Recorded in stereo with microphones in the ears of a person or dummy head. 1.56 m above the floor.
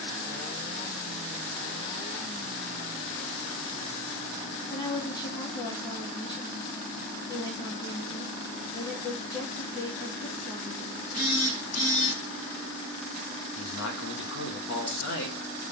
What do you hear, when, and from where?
4.7 s a woman speaking: 30° left (ahead or behind), 1.5 m
11.1 s a phone buzzing: 45° left (ahead or behind), 1.8 m
13.6 s a man speaking: 65° left (ahead or behind), 1.6 m